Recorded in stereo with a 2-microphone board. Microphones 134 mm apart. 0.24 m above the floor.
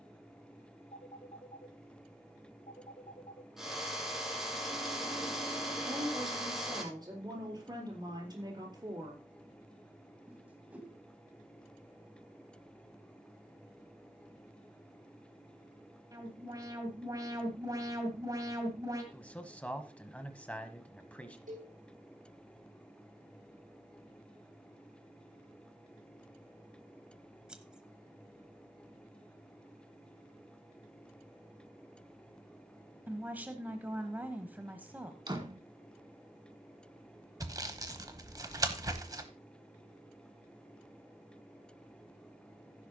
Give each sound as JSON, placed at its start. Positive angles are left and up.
{"t": 0.9, "sound": "a phone ringing", "side_deg": 70, "distance_m": 4.5}
{"t": 3.6, "sound": "a drill", "side_deg": 0, "distance_m": 4.0}
{"t": 5.8, "sound": "a woman speaking", "side_deg": -30, "distance_m": 4.5}
{"t": 10.3, "sound": "a whoosh", "side_deg": -10, "distance_m": 1.4}
{"t": 16.1, "sound": "an alarm", "side_deg": -25, "distance_m": 2.0}
{"t": 19.1, "sound": "a man speaking", "side_deg": 10, "distance_m": 1.2}
{"t": 21.5, "sound": "a cowbell", "side_deg": -80, "distance_m": 9.5}
{"t": 27.5, "sound": "scissors", "side_deg": -5, "distance_m": 1.1}
{"t": 33.1, "sound": "a woman speaking", "side_deg": -15, "distance_m": 1.1}
{"t": 35.3, "sound": "a door slam", "side_deg": -30, "distance_m": 1.7}
{"t": 37.4, "sound": "sawing", "side_deg": -30, "distance_m": 1.1}